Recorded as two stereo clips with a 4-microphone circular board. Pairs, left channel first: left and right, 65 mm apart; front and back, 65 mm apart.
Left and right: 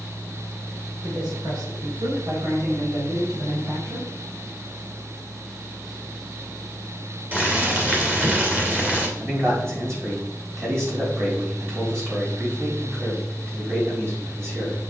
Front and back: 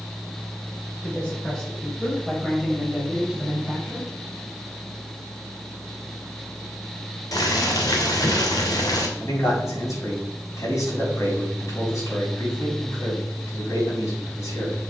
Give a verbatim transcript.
Do they suppress the fruit by granting the ability to the manufacturer? Having gotten his hands free, Teddy stood up bravely and told the story briefly and clearly, to the great amusement of his hearer.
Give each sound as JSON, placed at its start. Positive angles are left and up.
{"t": 1.0, "sound": "a man speaking", "azimuth_deg": -70, "distance_m": 3.5}
{"t": 7.3, "sound": "boiling", "azimuth_deg": -20, "distance_m": 2.5}
{"t": 9.2, "sound": "a man speaking", "azimuth_deg": -40, "distance_m": 6.5}